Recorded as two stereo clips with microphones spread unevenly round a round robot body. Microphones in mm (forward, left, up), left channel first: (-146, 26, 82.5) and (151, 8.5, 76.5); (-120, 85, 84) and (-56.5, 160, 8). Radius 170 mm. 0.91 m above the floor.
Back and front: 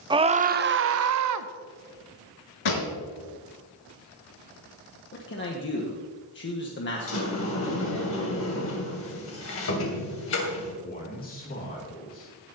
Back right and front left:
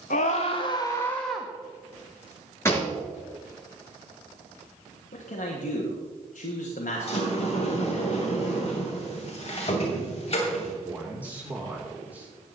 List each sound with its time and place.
0.1 s a scream: 75° right, 0.8 m; by 1.5 s 15° right, 0.8 m
2.6 s a pop: 175° left, 4.5 m
5.1 s a man speaking: 135° right, 1.5 m
7.0 s a sliding door: 135° right, 2.5 m
10.8 s a man speaking: 115° left, 3 m